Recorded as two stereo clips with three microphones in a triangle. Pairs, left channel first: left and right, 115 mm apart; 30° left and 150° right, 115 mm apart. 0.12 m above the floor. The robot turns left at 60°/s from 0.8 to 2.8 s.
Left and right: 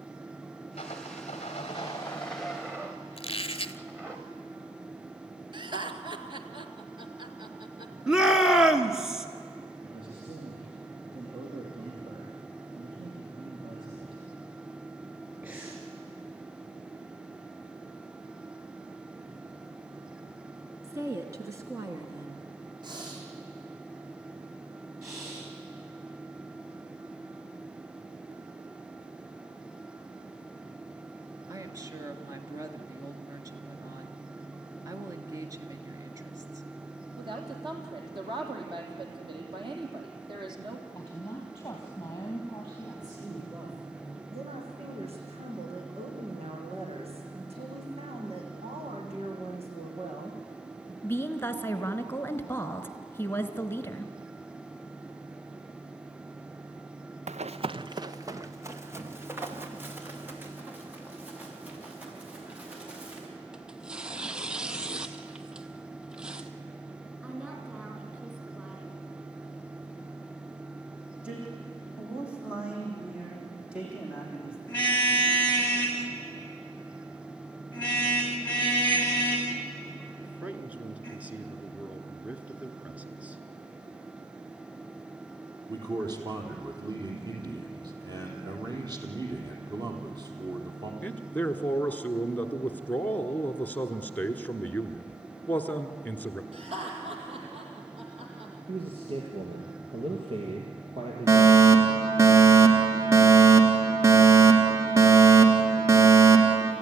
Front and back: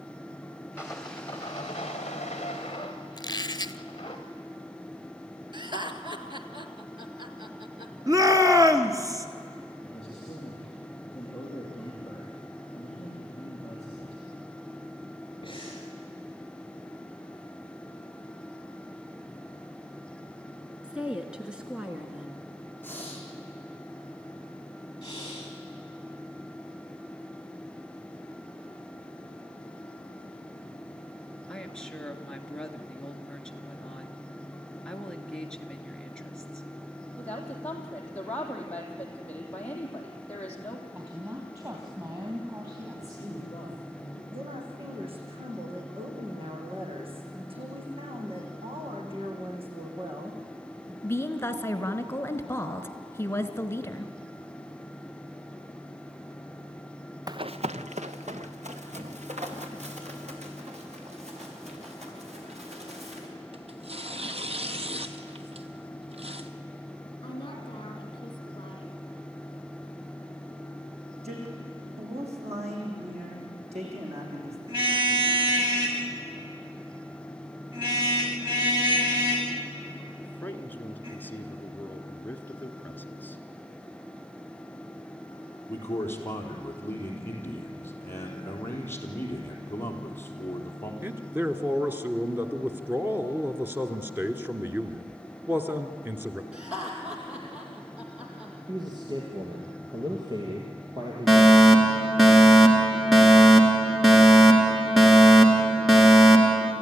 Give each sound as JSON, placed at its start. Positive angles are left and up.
{"t": 0.8, "sound": "sawing", "azimuth_deg": 100, "distance_m": 3.0}
{"t": 3.2, "sound": "a squeak", "azimuth_deg": 75, "distance_m": 0.8}
{"t": 5.5, "sound": "laughter", "azimuth_deg": -120, "distance_m": 1.8}
{"t": 8.1, "sound": "a shout", "azimuth_deg": -175, "distance_m": 1.5}
{"t": 9.8, "sound": "a man speaking", "azimuth_deg": -55, "distance_m": 4.0}
{"t": 15.4, "sound": "breathing", "azimuth_deg": -20, "distance_m": 8.0}
{"t": 20.8, "sound": "a woman speaking", "azimuth_deg": -80, "distance_m": 1.2}
{"t": 22.8, "sound": "breathing", "azimuth_deg": -40, "distance_m": 4.0}
{"t": 25.0, "sound": "breathing", "azimuth_deg": -25, "distance_m": 8.0}
{"t": 31.5, "sound": "a woman speaking", "azimuth_deg": -50, "distance_m": 1.5}
{"t": 37.2, "sound": "a woman speaking", "azimuth_deg": -45, "distance_m": 3.5}
{"t": 41.0, "sound": "a woman speaking", "azimuth_deg": 155, "distance_m": 3.0}
{"t": 43.0, "sound": "a man speaking", "azimuth_deg": -35, "distance_m": 9.5}
{"t": 44.3, "sound": "a woman speaking", "azimuth_deg": -115, "distance_m": 5.5}
{"t": 51.0, "sound": "a woman speaking", "azimuth_deg": 55, "distance_m": 1.2}
{"t": 57.3, "sound": "running footsteps", "azimuth_deg": -90, "distance_m": 0.7}
{"t": 63.5, "sound": "tearing paper", "azimuth_deg": -170, "distance_m": 1.1}
{"t": 67.2, "sound": "a woman speaking", "azimuth_deg": -15, "distance_m": 4.5}
{"t": 71.2, "sound": "a man speaking", "azimuth_deg": -170, "distance_m": 6.5}
{"t": 74.7, "sound": "a car horn", "azimuth_deg": 165, "distance_m": 8.0}
{"t": 80.2, "sound": "a man speaking", "azimuth_deg": -25, "distance_m": 1.3}
{"t": 85.7, "sound": "a man speaking", "azimuth_deg": -40, "distance_m": 3.5}
{"t": 91.0, "sound": "a man speaking", "azimuth_deg": 155, "distance_m": 1.2}
{"t": 96.5, "sound": "laughter", "azimuth_deg": -70, "distance_m": 3.0}
{"t": 98.7, "sound": "a man speaking", "azimuth_deg": -105, "distance_m": 2.5}
{"t": 101.3, "sound": "a fire alarm", "azimuth_deg": -60, "distance_m": 2.0}